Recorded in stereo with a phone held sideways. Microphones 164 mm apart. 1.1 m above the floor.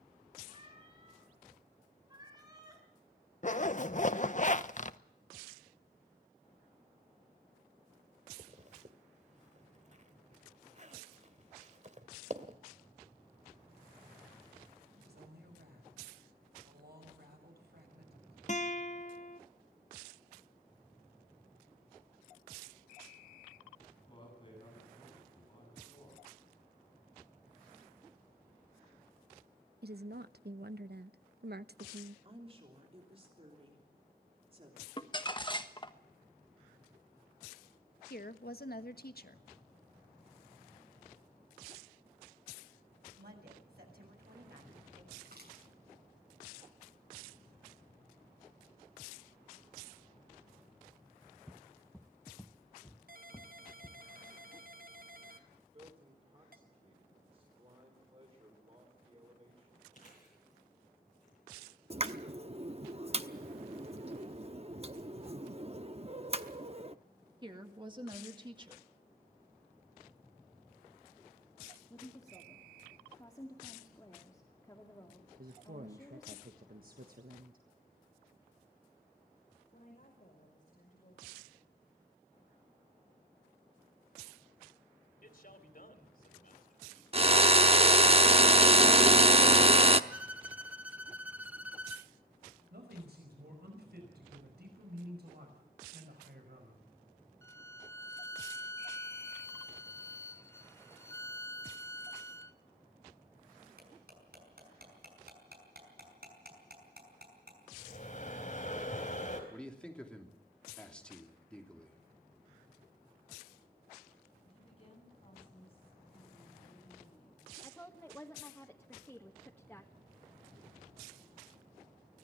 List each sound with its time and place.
0.5 s a cat meowing: 35° right (ahead or behind), 5 m; by 2.9 s 20° right (ahead or behind), 5.5 m
3.4 s a zipper: 50° left (ahead or behind), 0.7 m
8.4 s a zipper: 45° right (ahead or behind), 1.6 m
14.9 s a woman speaking: 85° right, 7 m
18.5 s a guitar: 50° left (ahead or behind), 1.1 m
24.1 s a man speaking: 30° left (ahead or behind), 8 m
29.8 s a woman speaking: 80° right, 0.8 m
32.2 s a woman speaking: 35° right (ahead or behind), 3.5 m
35.0 s crumpling: 30° left (ahead or behind), 1.4 m
38.1 s a woman speaking: 75° left (ahead or behind), 1.3 m
43.2 s a woman speaking: 75° right (ahead or behind), 7.5 m
45.2 s crushing: 75° right (ahead or behind), 7.5 m
51.3 s footsteps: centre (ahead or behind), 1.1 m; by 54.0 s 35° left (ahead or behind), 2 m
53.1 s a ringtone: 65° right (ahead or behind), 1.6 m
55.6 s a man speaking: 35° right (ahead or behind), 3.5 m
59.9 s chewing: 50° left (ahead or behind), 9 m
61.9 s a pop: 40° right (ahead or behind), 0.8 m
67.4 s a woman speaking: 30° right (ahead or behind), 1.9 m
71.9 s a woman speaking: 20° left (ahead or behind), 2 m
75.3 s a woman speaking: 65° right (ahead or behind), 1.5 m
79.7 s a woman speaking: 50° left (ahead or behind), 5.5 m
85.2 s a man speaking: 60° left (ahead or behind), 3 m
87.1 s a drill: 40° right (ahead or behind), 0.8 m
90.1 s a violin: 10° right (ahead or behind), 0.5 m
92.7 s a man speaking: 85° right, 5 m
97.4 s a violin: 20° left (ahead or behind), 0.7 m
103.8 s cutlery clinking: 70° right (ahead or behind), 5.5 m
107.8 s breathing: 50° left (ahead or behind), 4 m
109.5 s a man speaking: 5° left (ahead or behind), 3 m
114.5 s a woman speaking: 35° left (ahead or behind), 8 m
117.6 s a woman speaking: 10° left (ahead or behind), 1.7 m